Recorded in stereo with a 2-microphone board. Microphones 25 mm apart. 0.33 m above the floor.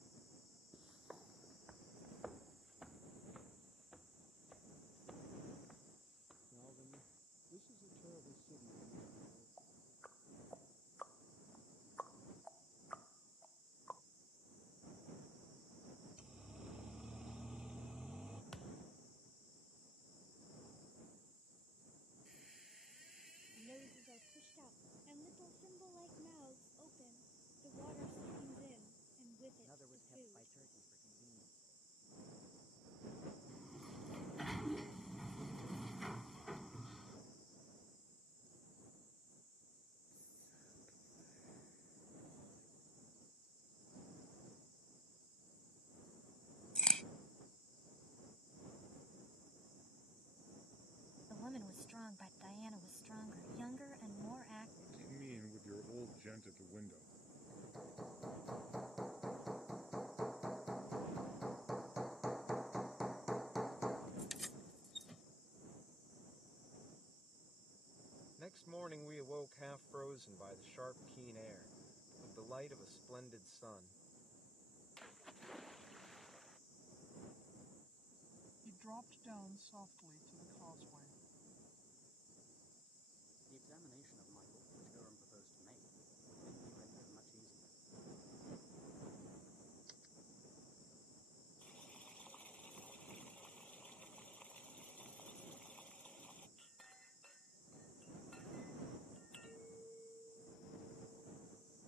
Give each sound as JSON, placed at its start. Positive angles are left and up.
{"t": 0.7, "sound": "footsteps", "side_deg": -40}
{"t": 6.5, "sound": "a man speaking", "side_deg": 45}
{"t": 9.6, "sound": "ticking", "side_deg": 75}
{"t": 16.2, "sound": "a siren", "side_deg": -45}
{"t": 18.5, "sound": "a thud", "side_deg": 10}
{"t": 22.2, "sound": "a squeak", "side_deg": -35}
{"t": 23.6, "sound": "a woman speaking", "side_deg": -75}
{"t": 29.6, "sound": "a man speaking", "side_deg": 75}
{"t": 33.5, "sound": "a sliding door", "side_deg": 10}
{"t": 40.1, "sound": "whispering", "side_deg": 80}
{"t": 46.8, "sound": "a crack", "side_deg": 40}
{"t": 51.3, "sound": "a woman speaking", "side_deg": -15}
{"t": 54.8, "sound": "a man speaking", "side_deg": -65}
{"t": 57.5, "sound": "hammering", "side_deg": 0}
{"t": 64.2, "sound": "keys jangling", "side_deg": 0}
{"t": 68.4, "sound": "a man speaking", "side_deg": -15}
{"t": 75.0, "sound": "a splash", "side_deg": 35}
{"t": 78.7, "sound": "a woman speaking", "side_deg": -60}
{"t": 83.5, "sound": "a man speaking", "side_deg": -25}
{"t": 89.9, "sound": "a dropped coin", "side_deg": -40}
{"t": 91.6, "sound": "boiling", "side_deg": 80}
{"t": 96.6, "sound": "a clink", "side_deg": 35}
{"t": 99.4, "sound": "a clink", "side_deg": -65}